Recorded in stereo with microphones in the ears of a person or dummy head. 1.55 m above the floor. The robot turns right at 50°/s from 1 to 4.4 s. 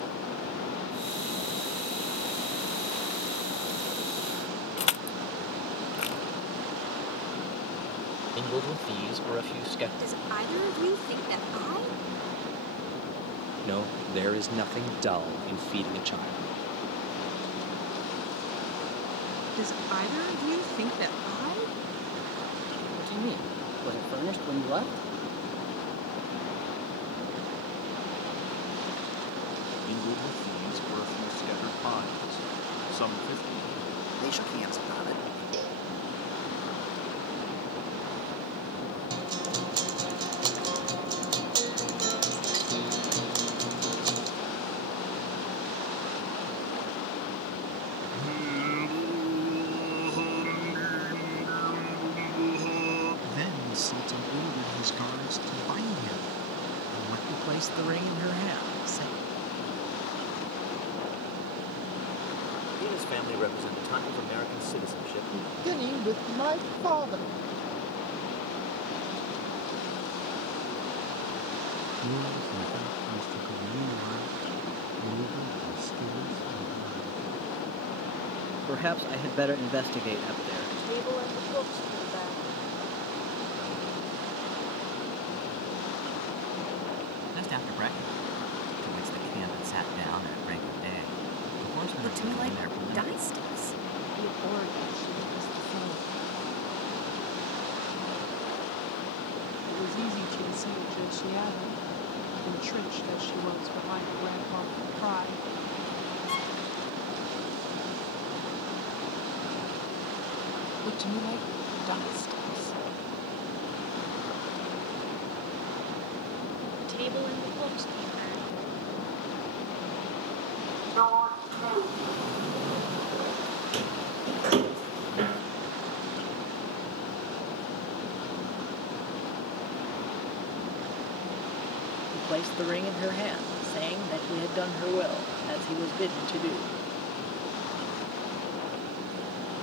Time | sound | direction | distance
4.8 | crushing | 30° left (ahead or behind) | ?
8.3 | a man speaking | 5° left (ahead or behind) | ?
10.0 | a woman speaking | 80° right | ?
13.7 | a man speaking | 30° right (ahead or behind) | ?
19.6 | a woman speaking | 60° right (ahead or behind) | ?
23.0 | a man speaking | 20° right (ahead or behind) | ?
29.9 | a man speaking | 75° left (ahead or behind) | ?
34.2 | a man speaking | 70° left (ahead or behind) | ?
35.5 | a cowbell | 70° right (ahead or behind) | ?
39.1 | a guitar | 20° right (ahead or behind) | ?
48.1 | singing | 50° right (ahead or behind) | ?
53.2 | a man speaking | 70° right (ahead or behind) | ?
57.3 | a man speaking | 80° right | ?
62.8 | a man speaking | 35° left (ahead or behind) | ?
65.3 | a woman speaking | 20° right (ahead or behind) | ?
72.0 | a man speaking | 75° right (ahead or behind) | ?
78.7 | a man speaking | 5° right (ahead or behind) | ?
80.7 | a woman speaking | 10° left (ahead or behind) | ?
87.3 | a man speaking | 50° right (ahead or behind) | ?
92.0 | a woman speaking | 45° right (ahead or behind) | ?
94.2 | a woman speaking | 80° left | ?
99.7 | a woman speaking | 80° left | ?
106.3 | a violin | 30° left (ahead or behind) | ?
110.8 | a woman speaking | 35° left (ahead or behind) | ?
116.8 | a woman speaking | 40° right (ahead or behind) | ?
121.0 | a sliding door | 35° right (ahead or behind) | ?
132.1 | a man speaking | 15° left (ahead or behind) | ?